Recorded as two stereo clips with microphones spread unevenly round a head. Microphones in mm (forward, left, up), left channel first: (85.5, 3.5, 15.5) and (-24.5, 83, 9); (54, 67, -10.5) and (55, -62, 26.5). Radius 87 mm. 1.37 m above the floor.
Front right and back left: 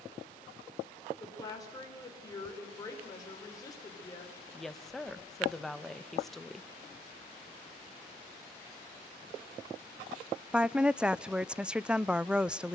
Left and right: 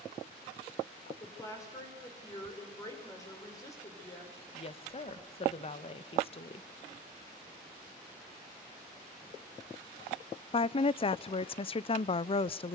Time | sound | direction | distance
1.2 | a woman speaking | 25° left | 5.5 m
4.5 | a woman speaking | 50° left | 1.6 m
10.5 | a woman speaking | 65° left | 0.6 m